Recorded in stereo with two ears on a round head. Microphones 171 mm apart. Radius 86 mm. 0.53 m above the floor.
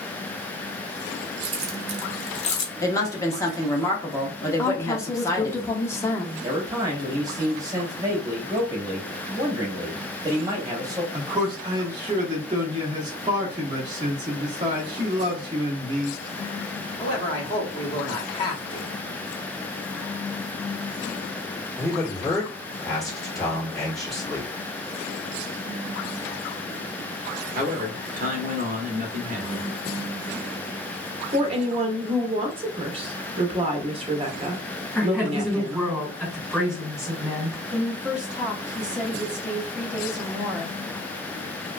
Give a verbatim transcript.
It must have been something remarkable, or they wouldn't have subsided. There were times when he seemed to sense vaguely, gropingly, wonderingly, that he might have a soul. Of course, I am sure that Doña has far too much sense, and besides, she loves you indeed. However, I hope we will not have to. Anybody hurt? Asked Tom anxiously. However, time went on and nothing happened. Or anyone who wants a purse, replied Miss Rebecca. Our head is in the world at the brazenness of men. When we first talked, he said he would stay three days or more.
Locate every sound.
1.4 s keys jangling: 65° right (ahead or behind), 0.9 m; by 2.7 s 50° left (ahead or behind), 0.8 m
2.8 s a woman speaking: 15° left (ahead or behind), 0.7 m
4.6 s a woman speaking: 15° left (ahead or behind), 0.6 m
6.4 s a man speaking: 20° right (ahead or behind), 0.9 m
11.1 s a man speaking: 25° right (ahead or behind), 0.7 m
17.0 s a man speaking: 25° left (ahead or behind), 1.0 m
21.8 s a man speaking: centre (ahead or behind), 1.5 m
27.6 s a man speaking: 40° right (ahead or behind), 0.8 m
31.3 s a woman speaking: 30° right (ahead or behind), 0.7 m
35.0 s a woman speaking: 5° right (ahead or behind), 1.8 m
37.7 s a woman speaking: 5° right (ahead or behind), 0.9 m